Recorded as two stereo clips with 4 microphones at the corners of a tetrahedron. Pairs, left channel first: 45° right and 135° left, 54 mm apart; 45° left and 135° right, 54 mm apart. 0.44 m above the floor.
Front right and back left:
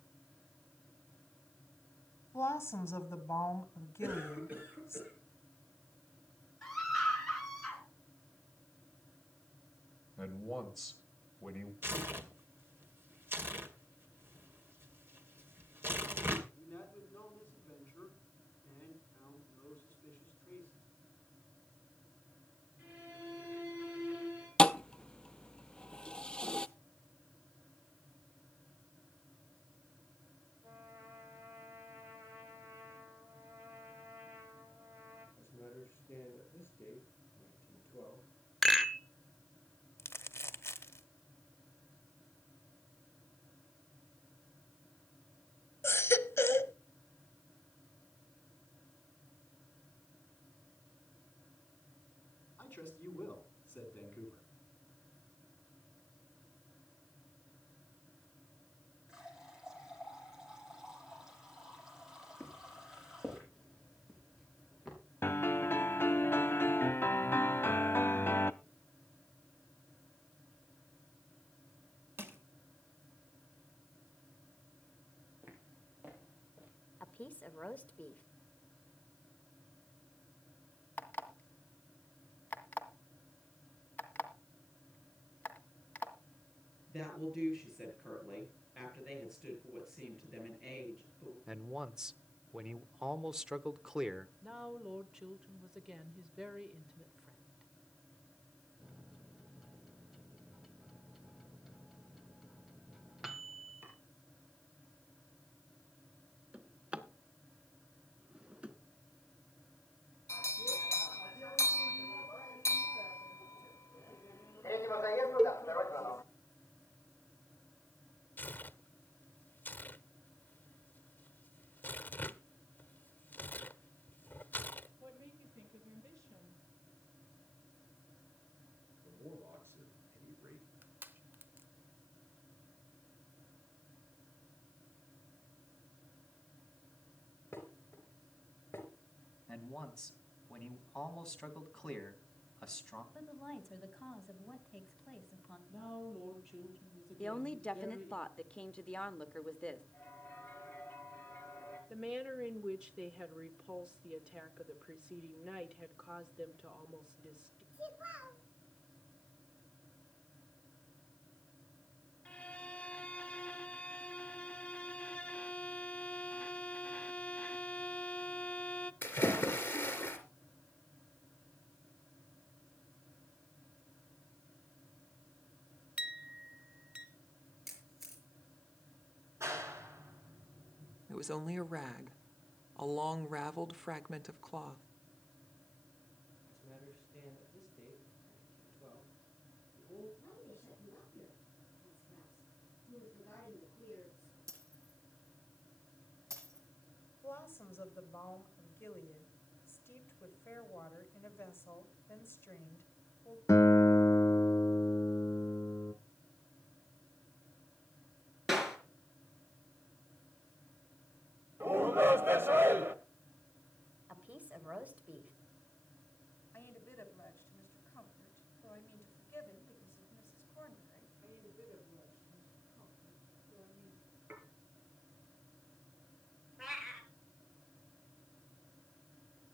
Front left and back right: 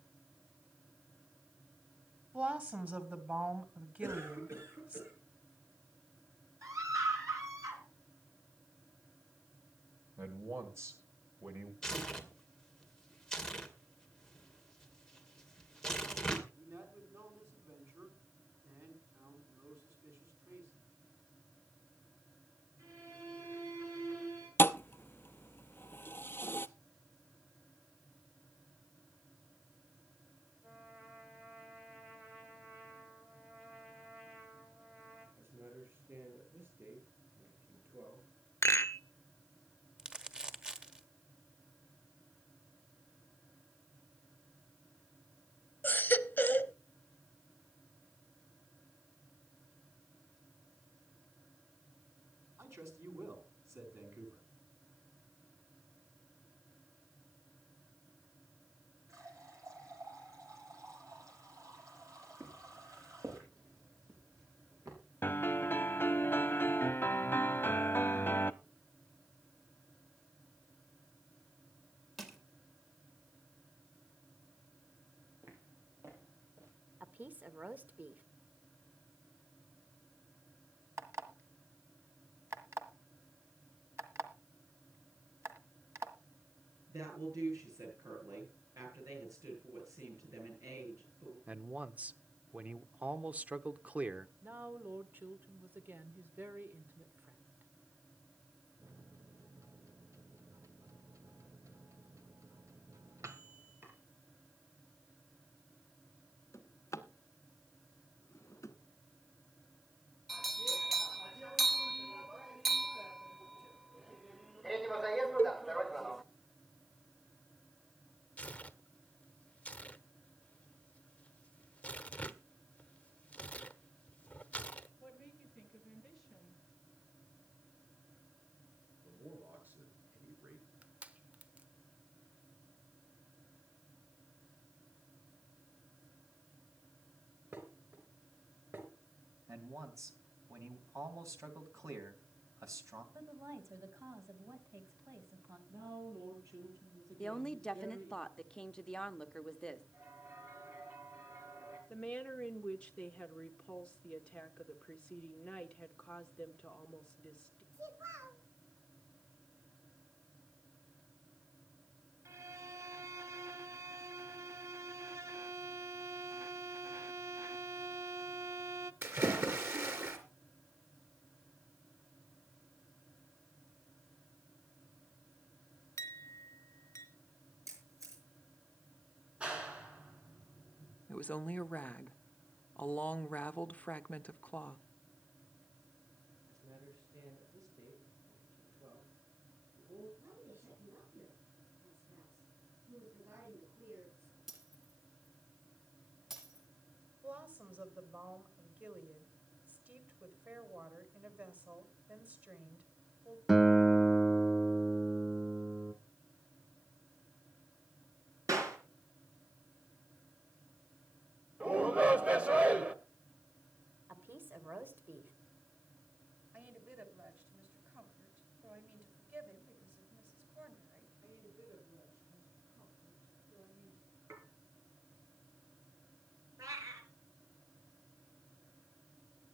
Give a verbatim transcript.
Blossoms of the balm of Gilead. And once, when he... He met with no misadventure and found no suspicious traces. As matters stand at this date, nineteen twelve, I trust you will, said Vancouver. A piece of roast beef. That will do, she said curtly, after they had stood for what seemed to them an age. Ooh. And once, when he almost struggled clear, now Lord Chiltern was again his very intimate friend. What made you think of ambition? The Morlocks, at any rate. And once, when he almost struggled clear, a strong... But the lights are the cause of what takes place upon... Now, Lord Chiltern was the only definite thought that came to the onlooker was this. The manner in which they had repulsed the attack of the preceding night had caused them to almost dis... It was only a rag, a long raveled fragment of cloth. As matters stand at this date, nineteen twelve, the old... Why did they shut him up here? Asked Mouse, who was regarding the queer... Blossoms of the balm of Gilead, steeped with fair water in a vessel, then strained, will... A piece of roast beef. I ain't a bit obliged to Mister Comfort, though I mean to forgive him because of Missus Cornbury. I ain't a bit obliged to Mister Comfort, though I mean to...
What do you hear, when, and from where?
2.3 s a woman speaking: 75° right, 2.5 m
4.0 s a cough: 165° right, 8 m
6.6 s a scream: 130° right, 6 m
10.2 s a man speaking: 125° right, 2 m
11.8 s tearing paper: 120° left, 2 m
16.6 s a man speaking: 100° right, 5 m
22.8 s a violin: 150° right, 9 m
24.6 s a thud: 20° left, 0.6 m
30.6 s a trumpet: 155° left, 6.5 m
35.4 s a man speaking: 90° right, 10 m
38.6 s a rattle: 45° left, 1.1 m
40.0 s crumpling: 60° right, 1.5 m
45.8 s a baby crying: 10° right, 0.6 m
52.6 s a man speaking: 105° right, 4.5 m
59.1 s a running tap: 145° right, 9 m
62.4 s footsteps: 115° right, 7.5 m; by 65.0 s 135° right, 9 m
65.2 s a piano: straight ahead, 0.6 m
72.2 s crushing: 130° left, 2 m
75.4 s footsteps: 175° right, 6 m; by 76.7 s 165° right, 7 m
77.0 s a woman speaking: 90° right, 1.1 m
81.0 s an alarm clock: 100° right, 1.8 m
86.9 s a woman speaking: 140° right, 9.5 m
91.5 s a man speaking: 160° right, 0.8 m
94.4 s a woman speaking: 150° right, 1.5 m
98.8 s a microwave: 140° right, 1.6 m
103.8 s chopping: 175° left, 5.5 m
106.5 s a drawer: 65° left, 1.0 m
110.3 s a bell: 45° right, 0.6 m
115.4 s a cowbell: 75° left, 1.1 m
118.4 s tearing paper: 10° right, 1.1 m
125.0 s a woman speaking: 135° left, 8.5 m
129.0 s a man speaking: 170° left, 6.5 m
130.8 s crushing: 170° left, 0.8 m
137.5 s dishes clattering: 90° right, 4.5 m
139.5 s a man speaking: 120° right, 3 m
143.1 s a woman speaking: 125° right, 3.5 m
145.7 s a woman speaking: 135° right, 9.5 m
147.2 s a woman speaking: 15° right, 1.0 m
149.9 s a bell: 105° right, 5 m
151.9 s a woman speaking: 90° left, 1.1 m
157.7 s a child speaking: 160° right, 4 m
162.2 s a violin: 110° right, 0.5 m
169.0 s a splash: 95° right, 3.5 m
176.0 s a clink: 70° left, 2 m
177.7 s a camera shutter: 140° right, 6 m
179.4 s a clap: 155° left, 5.5 m
181.1 s a woman speaking: 60° left, 0.7 m
186.5 s a man speaking: 135° right, 10 m
190.2 s a woman speaking: 95° right, 9.5 m
194.5 s breaking glass: 140° left, 10 m
197.2 s a woman speaking: 80° right, 2.5 m
203.5 s a guitar: 50° right, 0.8 m
208.5 s a clap: 140° right, 4.5 m
211.6 s a shout: 165° left, 1.7 m
214.1 s a woman speaking: 175° right, 2.5 m
216.5 s a woman speaking: 85° right, 3 m
221.2 s a woman speaking: 175° right, 6.5 m
224.3 s dishes clattering: 170° right, 4.5 m
226.6 s a cat meowing: 140° right, 3.5 m